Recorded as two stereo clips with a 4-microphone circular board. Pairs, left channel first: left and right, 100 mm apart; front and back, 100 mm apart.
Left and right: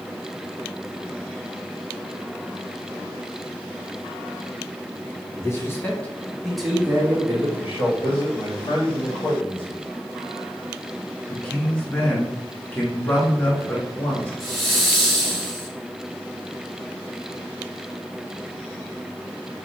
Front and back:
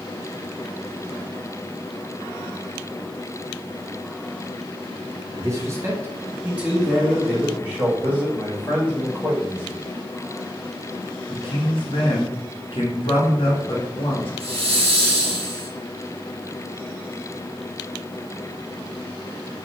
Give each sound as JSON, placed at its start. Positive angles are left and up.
{"t": 5.4, "sound": "a man speaking", "azimuth_deg": 135, "distance_m": 1.1}
{"t": 7.6, "sound": "a man speaking", "azimuth_deg": 70, "distance_m": 1.9}
{"t": 11.3, "sound": "a man speaking", "azimuth_deg": 20, "distance_m": 1.7}
{"t": 14.4, "sound": "a hiss", "azimuth_deg": 180, "distance_m": 1.0}